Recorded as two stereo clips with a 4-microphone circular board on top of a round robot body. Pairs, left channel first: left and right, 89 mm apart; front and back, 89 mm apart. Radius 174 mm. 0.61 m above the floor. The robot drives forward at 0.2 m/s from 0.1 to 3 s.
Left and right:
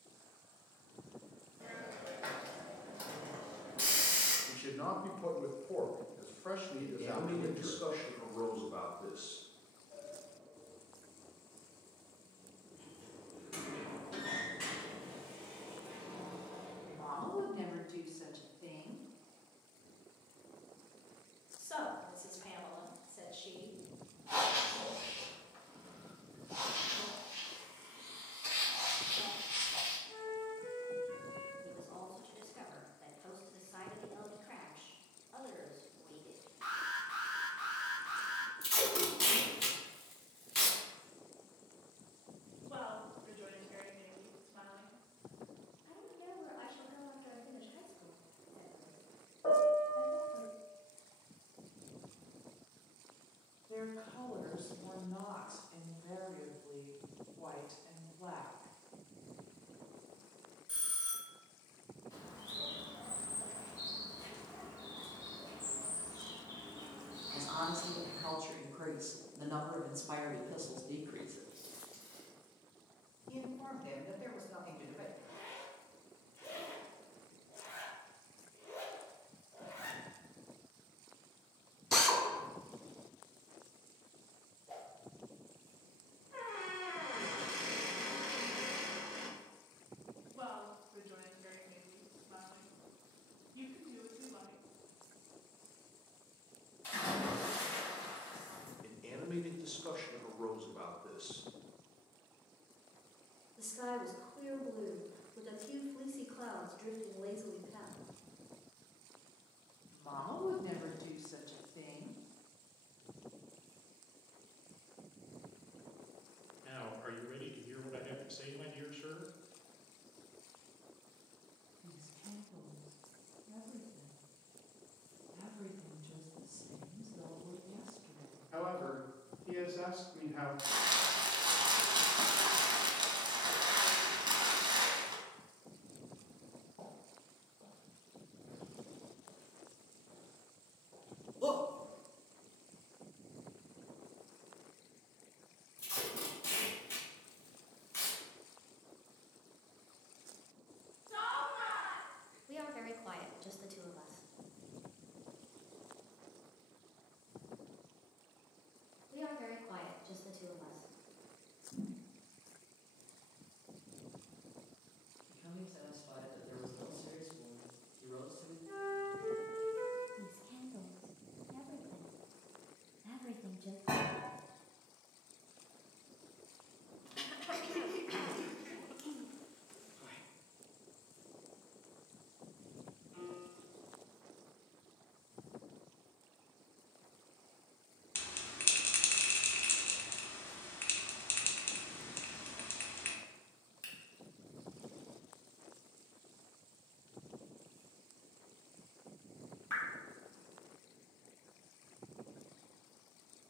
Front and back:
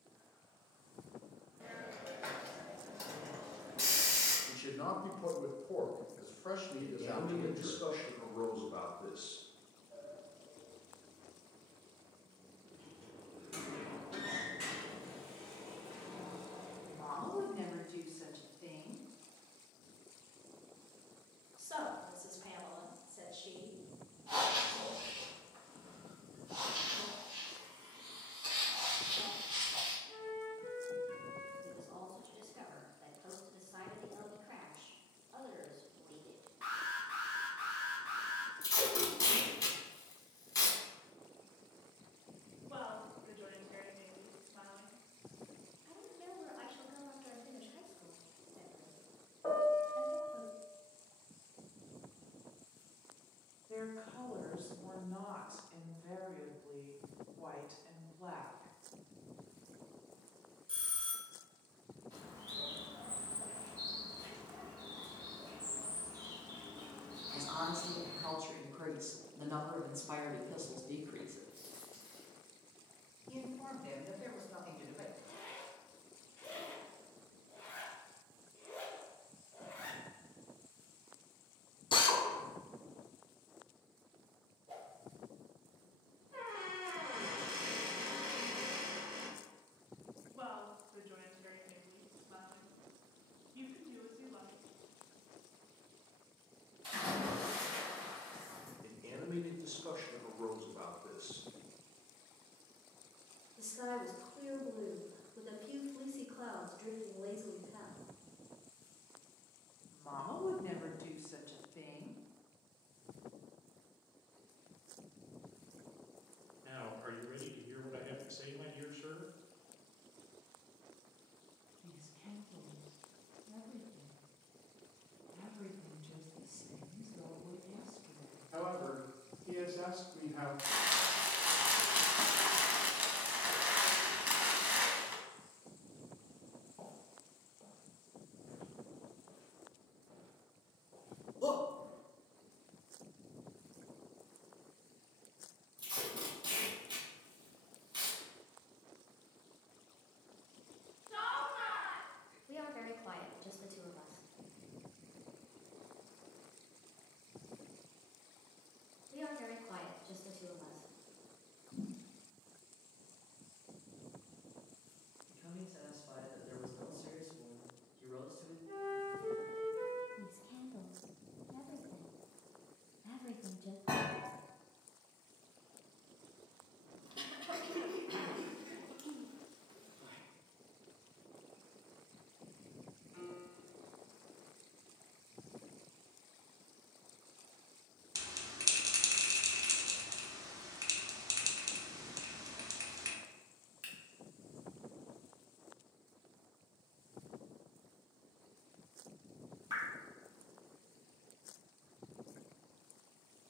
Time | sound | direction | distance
1.6 | a hiss | 125° right | 1.0 m
4.5 | a man speaking | 30° left | 0.8 m
6.8 | a man speaking | 25° left | 0.8 m
9.9 | a sliding door | 175° left | 1.1 m
16.9 | a woman speaking | 60° left | 1.2 m
21.6 | a woman speaking | 160° left | 1.2 m
24.3 | breathing | 150° right | 2.0 m
30.1 | a flute | 140° left | 1.5 m
31.6 | a woman speaking | 160° left | 0.8 m
36.6 | an alarm | 150° right | 1.4 m
38.6 | tape being pulled | 5° left | 0.9 m
42.7 | a woman speaking | 170° left | 1.7 m
45.9 | a woman speaking | 100° left | 0.8 m
49.4 | a piano | 75° left | 0.8 m
53.7 | a woman speaking | 105° left | 1.3 m
60.7 | a bell | 170° right | 1.0 m
62.1 | a bird | 140° left | 1.2 m
67.3 | a woman speaking | 135° right | 1.1 m
71.5 | a crack | 170° right | 1.8 m
73.3 | a man speaking | 115° left | 1.1 m
75.2 | a zipper | 55° left | 0.9 m
81.9 | a drill | straight ahead | 0.8 m
84.7 | a whoosh | 175° right | 1.0 m
86.3 | a squeak | 175° left | 1.1 m
90.3 | a woman speaking | 135° right | 1.2 m
96.8 | a splash | 160° left | 1.8 m
98.8 | a man speaking | 170° left | 0.9 m
103.6 | a woman speaking | 175° left | 1.1 m
109.9 | a woman speaking | 55° left | 0.7 m
116.6 | a man speaking | 165° left | 0.9 m
121.8 | a woman speaking | 110° right | 0.9 m
128.5 | a man speaking | 165° left | 1.6 m
130.6 | crumpling | 110° right | 0.6 m
136.8 | footsteps | 65° left | 1.1 m
141.4 | a shout | 10° left | 0.6 m
145.8 | tape being pulled | 150° left | 0.8 m
151.1 | laughter | 95° left | 1.2 m
152.5 | a woman speaking | straight ahead | 0.7 m
159.1 | a woman speaking | 80° left | 1.7 m
161.7 | a thud | 5° left | 0.7 m
165.3 | a man speaking | 105° left | 1.4 m
168.7 | a flute | 160° right | 0.5 m
170.2 | a woman speaking | 35° right | 0.6 m
173.9 | a thud | 155° right | 1.2 m
177.1 | throat clearing | 175° left | 0.5 m
183.1 | a piano | 175° left | 1.6 m
188.2 | a bell | 150° left | 0.6 m
193.8 | a finger snap | 115° left | 1.1 m
199.7 | dripping | 155° left | 1.2 m